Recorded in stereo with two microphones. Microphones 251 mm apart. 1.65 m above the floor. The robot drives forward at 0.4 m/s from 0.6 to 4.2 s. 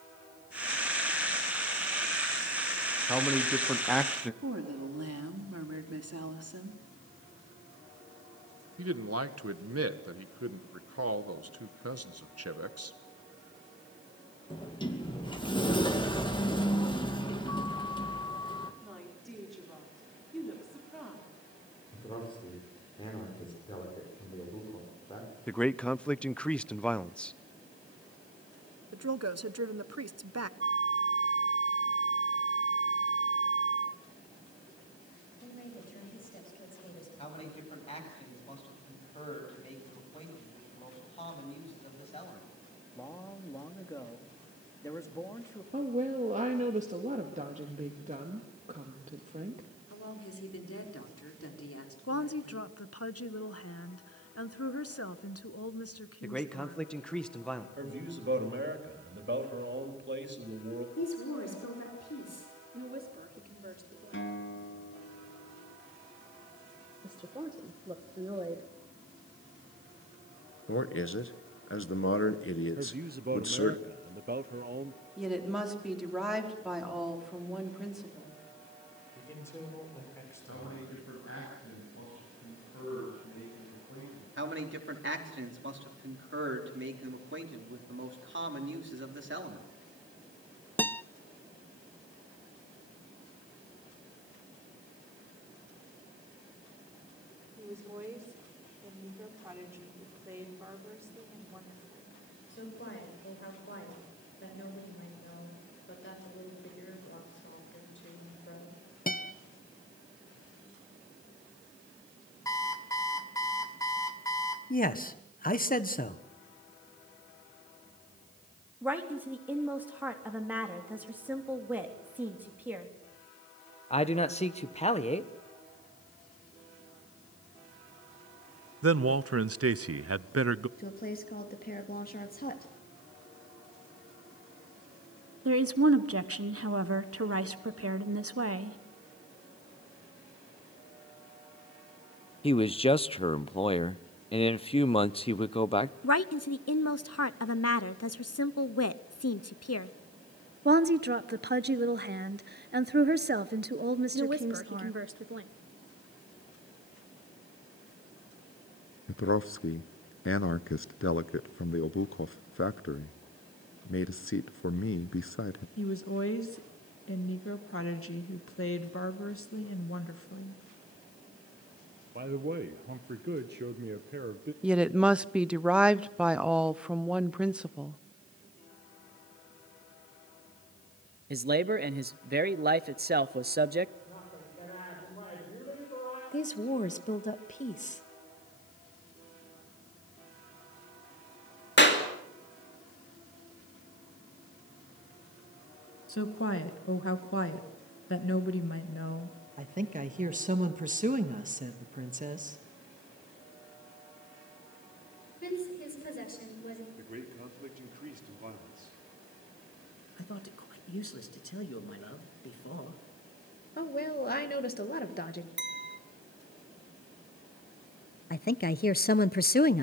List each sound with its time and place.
3.1 s a man speaking: centre (ahead or behind), 1.4 m
4.4 s a woman speaking: 75° right (ahead or behind), 3.5 m
8.8 s a man speaking: 75° right (ahead or behind), 1.5 m
14.5 s a sliding door: 20° left (ahead or behind), 2.5 m
18.8 s a woman speaking: centre (ahead or behind), 5 m
21.9 s a man speaking: 20° left (ahead or behind), 6.5 m
25.5 s a man speaking: 5° left (ahead or behind), 0.6 m
28.9 s a woman speaking: 85° right, 1.1 m
30.6 s a flute: 50° right (ahead or behind), 0.5 m
35.4 s a woman speaking: 35° left (ahead or behind), 9.5 m
37.2 s a man speaking: 25° left (ahead or behind), 8 m
42.9 s a man speaking: 10° left (ahead or behind), 2.5 m
45.7 s a woman speaking: 30° right (ahead or behind), 2 m
49.9 s a woman speaking: 65° left (ahead or behind), 5 m
52.1 s a woman speaking: 70° left (ahead or behind), 1.4 m
56.2 s a man speaking: 5° left (ahead or behind), 1.6 m
57.8 s a man speaking: 45° right (ahead or behind), 4 m
61.0 s a woman speaking: 80° left, 5 m
62.7 s a woman speaking: 35° right (ahead or behind), 3 m
64.1 s a guitar: 50° left (ahead or behind), 2.5 m
67.0 s a woman speaking: 20° right (ahead or behind), 1.9 m
70.7 s a man speaking: 55° left (ahead or behind), 1.3 m
72.8 s a man speaking: 40° right (ahead or behind), 1.0 m
75.2 s a woman speaking: centre (ahead or behind), 4.5 m
79.2 s a man speaking: 10° left (ahead or behind), 7 m
80.5 s a man speaking: 65° left (ahead or behind), 8 m
84.4 s a man speaking: 50° right (ahead or behind), 4 m
90.8 s a guitar: 10° left (ahead or behind), 0.7 m
97.6 s a woman speaking: 10° right (ahead or behind), 5 m
102.5 s a woman speaking: 50° left (ahead or behind), 7.5 m
109.1 s a guitar: 35° left (ahead or behind), 1.0 m
112.5 s an alarm clock: 15° left (ahead or behind), 2 m
114.7 s a man speaking: 35° left (ahead or behind), 1.4 m
118.8 s a woman speaking: 5° right (ahead or behind), 3 m
123.9 s a man speaking: 25° left (ahead or behind), 1.3 m
128.8 s a man speaking: 70° right (ahead or behind), 0.6 m
130.8 s a woman speaking: 35° left (ahead or behind), 3 m
135.4 s a woman speaking: 65° right (ahead or behind), 1.4 m
142.4 s a man speaking: 25° left (ahead or behind), 0.6 m
146.0 s a woman speaking: 80° left, 0.8 m
150.7 s a woman speaking: 40° right (ahead or behind), 0.9 m
154.1 s a woman speaking: 55° right (ahead or behind), 0.9 m
159.1 s a man speaking: 55° left (ahead or behind), 0.6 m
165.8 s a woman speaking: 60° left (ahead or behind), 1.7 m
172.2 s a man speaking: 45° right (ahead or behind), 1.1 m
174.6 s a woman speaking: 5° right (ahead or behind), 0.7 m
181.3 s a man speaking: 40° right (ahead or behind), 0.7 m
184.1 s a woman speaking: 25° left (ahead or behind), 6.5 m
186.3 s a woman speaking: 30° left (ahead or behind), 1.4 m
191.8 s a clap: 45° left (ahead or behind), 3 m
196.1 s a woman speaking: 60° left (ahead or behind), 2.0 m
199.6 s a woman speaking: 30° right (ahead or behind), 1.7 m
205.4 s a woman speaking: 35° left (ahead or behind), 7.5 m
207.0 s a man speaking: 35° right (ahead or behind), 4 m
210.2 s a man speaking: 60° left (ahead or behind), 2.5 m
213.8 s a woman speaking: 40° left (ahead or behind), 2 m
215.6 s a clink: 45° right (ahead or behind), 1.3 m
218.3 s a woman speaking: 40° left (ahead or behind), 0.6 m